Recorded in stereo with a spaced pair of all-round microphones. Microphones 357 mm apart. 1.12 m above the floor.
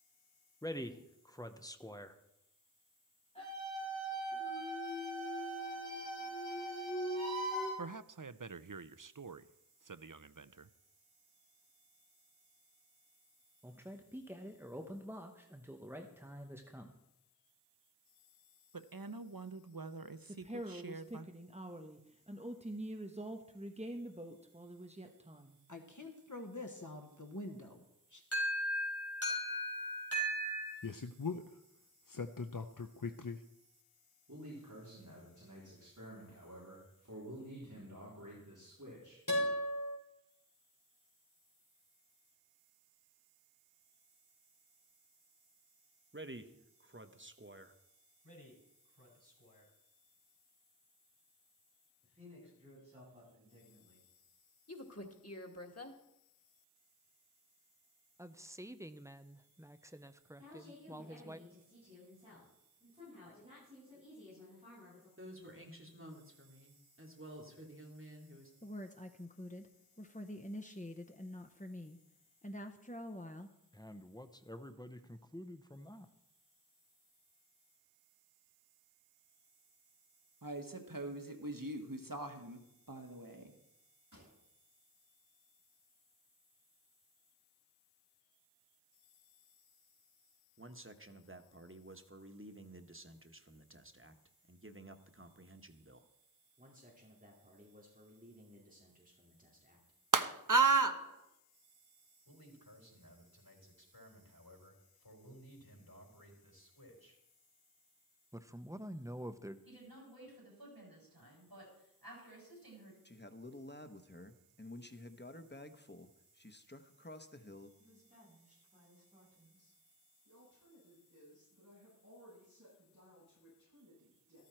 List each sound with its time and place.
0.6 s a man speaking: 10° left (ahead or behind), 0.9 m
3.4 s a scream: 15° left (ahead or behind), 9 m
7.8 s a man speaking: 60° right (ahead or behind), 0.6 m
13.6 s a man speaking: 5° right (ahead or behind), 1.0 m
18.7 s a woman speaking: 70° right (ahead or behind), 0.8 m
20.3 s a woman speaking: 20° right (ahead or behind), 0.9 m
25.7 s a woman speaking: 55° left (ahead or behind), 1.2 m
28.3 s an alarm: 40° left (ahead or behind), 4.5 m
30.8 s a man speaking: 65° left (ahead or behind), 0.6 m
34.3 s a man speaking: 55° right (ahead or behind), 3.5 m
39.3 s a guitar: 60° left (ahead or behind), 5 m
46.1 s a man speaking: 30° right (ahead or behind), 0.9 m
48.2 s a man speaking: 60° left (ahead or behind), 6 m
52.0 s a man speaking: 20° right (ahead or behind), 9.5 m
54.7 s a woman speaking: 45° left (ahead or behind), 1.7 m
58.2 s a woman speaking: 10° right (ahead or behind), 0.6 m
60.4 s a woman speaking: 15° right (ahead or behind), 9 m
65.2 s a woman speaking: 35° right (ahead or behind), 2.5 m
68.6 s a woman speaking: 20° left (ahead or behind), 0.8 m
73.7 s a man speaking: 10° left (ahead or behind), 0.7 m
80.4 s a woman speaking: 65° right (ahead or behind), 1.4 m
84.1 s a pop: 60° right (ahead or behind), 9 m
90.6 s a man speaking: 35° right (ahead or behind), 1.0 m
96.6 s a man speaking: 20° right (ahead or behind), 2.5 m
100.1 s a scream: 60° right (ahead or behind), 0.9 m
102.2 s a man speaking: 80° left, 4 m
108.3 s a man speaking: 10° right (ahead or behind), 0.7 m
109.7 s a woman speaking: 75° right (ahead or behind), 7.5 m
113.0 s a man speaking: 30° left (ahead or behind), 0.9 m
117.8 s a woman speaking: 20° right (ahead or behind), 10 m
120.2 s a woman speaking: 45° right (ahead or behind), 8.5 m